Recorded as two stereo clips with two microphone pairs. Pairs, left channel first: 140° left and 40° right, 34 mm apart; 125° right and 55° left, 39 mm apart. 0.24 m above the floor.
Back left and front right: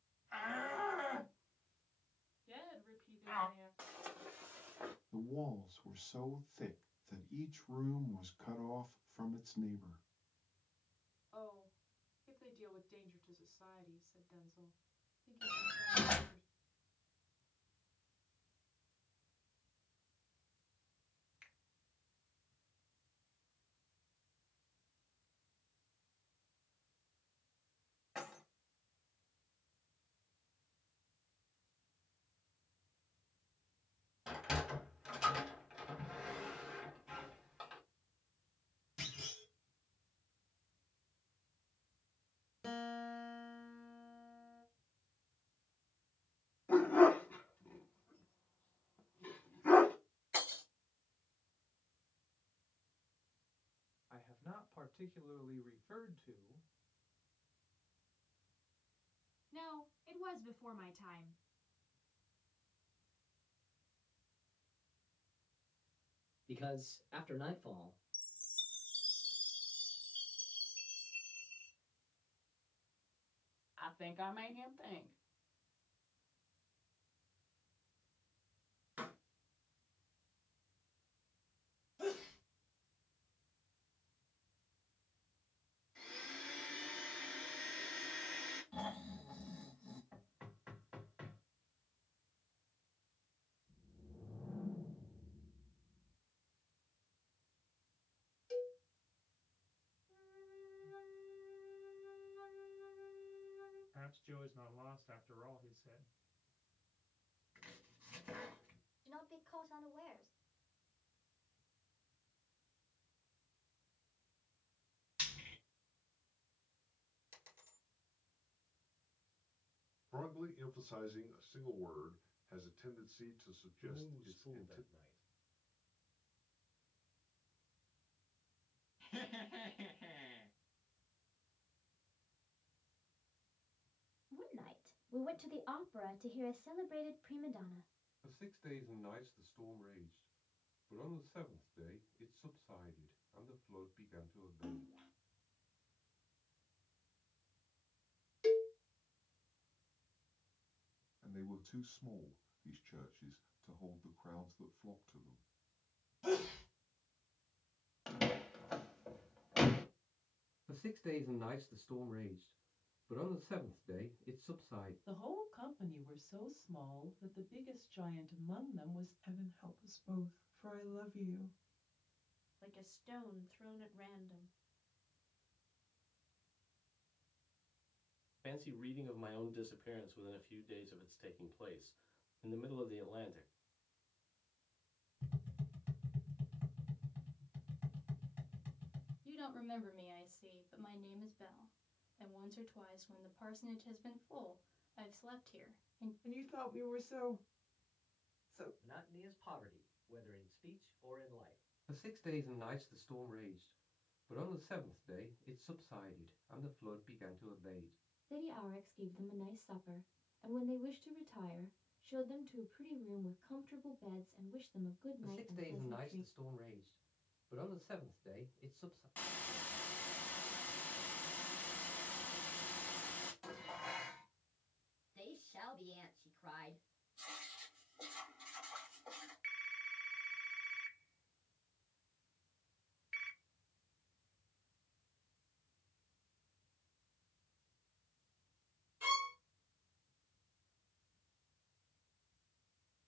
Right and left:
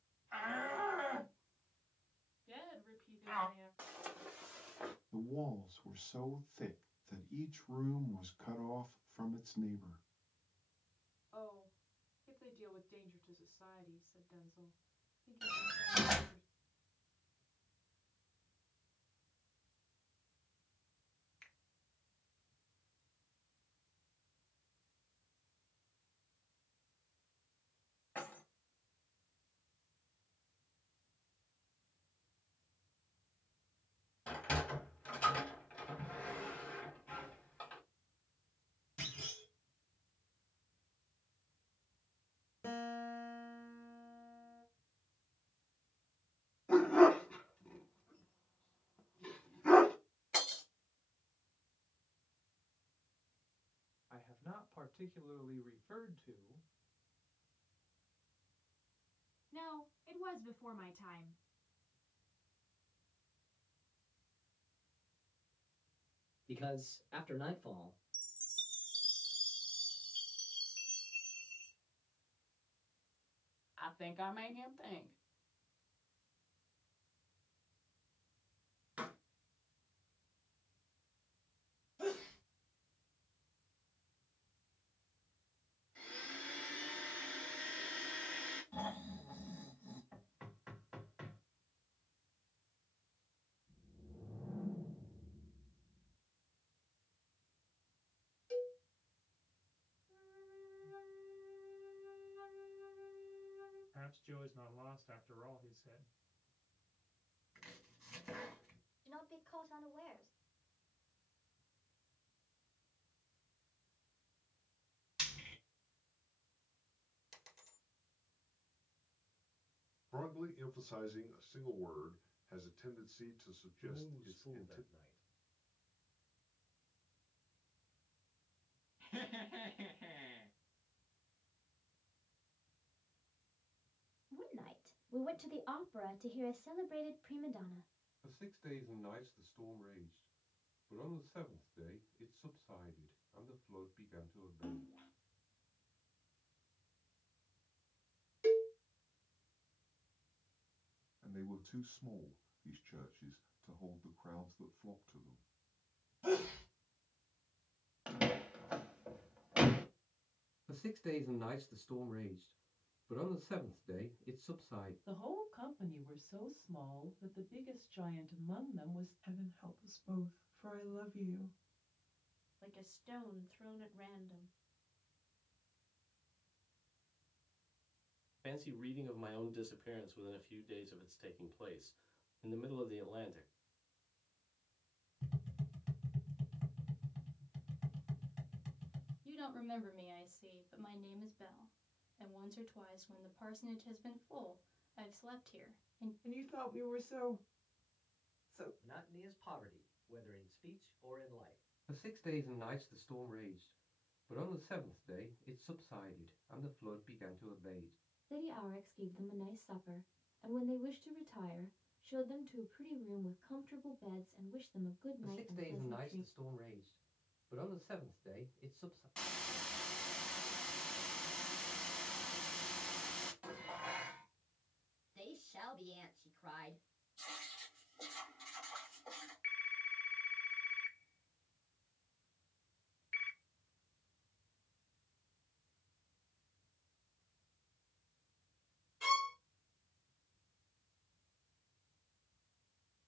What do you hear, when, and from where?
0.3 s a shout: 20° left, 1.3 m; by 3.5 s 140° left, 1.4 m
2.5 s a woman speaking: 25° right, 1.4 m
3.8 s footsteps: 10° left, 1.2 m; by 5.0 s 25° right, 1.2 m
5.1 s a man speaking: 135° right, 0.9 m
11.3 s a woman speaking: 140° right, 1.4 m
15.4 s a door slam: 145° left, 0.8 m
21.4 s a finger snap: 80° right, 1.0 m
28.1 s keys jangling: 115° right, 1.3 m
34.3 s a sliding door: 100° right, 1.1 m
39.0 s a clunk: 115° right, 1.5 m
42.6 s a guitar: 135° right, 1.1 m
46.7 s a dog barking: 175° left, 0.7 m
50.3 s breaking glass: 20° right, 1.5 m
54.1 s a man speaking: straight ahead, 1.0 m
59.5 s a woman speaking: 120° right, 1.6 m
66.5 s a man speaking: straight ahead, 1.3 m
68.1 s a chime: straight behind, 0.6 m
73.8 s a woman speaking: 50° right, 1.2 m
79.0 s a pop: straight ahead, 0.6 m
82.0 s a sneeze: 120° right, 0.9 m
86.0 s a blender: 160° right, 1.5 m
88.7 s snoring: 155° right, 1.0 m
90.1 s knocking: 10° right, 1.4 m
93.7 s a whoosh: 175° right, 1.0 m
98.5 s a cowbell: 150° right, 1.6 m
100.1 s a flute: 85° left, 0.8 m
103.9 s a man speaking: straight ahead, 1.9 m
107.5 s chopping: 25° right, 2 m
109.0 s a woman speaking: 95° right, 1.4 m
115.2 s frying: 10° right, 2 m
117.3 s a dropped coin: 25° right, 1.3 m
120.1 s a man speaking: 60° right, 1.1 m
123.8 s a man speaking: 95° right, 1.2 m
129.0 s laughter: 65° left, 1.4 m
134.3 s a woman speaking: 20° right, 0.9 m
138.2 s a man speaking: 160° right, 1.7 m
144.6 s a splash: 100° right, 0.6 m
148.4 s a cowbell: 70° left, 0.7 m
151.2 s a man speaking: 75° left, 1.2 m
156.2 s a sneeze: 30° left, 1.7 m
158.1 s a door slam: 70° left, 0.7 m
160.7 s a man speaking: 30° right, 2 m
165.1 s a woman speaking: 40° left, 1.1 m
169.2 s a woman speaking: 15° left, 1.5 m
172.6 s a woman speaking: 45° left, 0.9 m
178.4 s a man speaking: 130° left, 1.1 m
185.2 s tapping: 20° right, 1.7 m
189.2 s a woman speaking: 120° left, 1.0 m
196.2 s a woman speaking: 160° right, 1.2 m
198.8 s a man speaking: 30° right, 2 m
201.9 s a man speaking: 105° right, 1.4 m
208.3 s a woman speaking: straight ahead, 1.4 m
215.2 s a man speaking: 65° left, 1.2 m
219.2 s a hiss: 170° left, 0.7 m
223.4 s dishes clattering: 50° left, 0.8 m
225.2 s a woman speaking: 120° left, 1.7 m
227.2 s writing: 40° right, 1.7 m
229.4 s a phone ringing: 125° right, 0.8 m
239.0 s a violin: 30° right, 1.3 m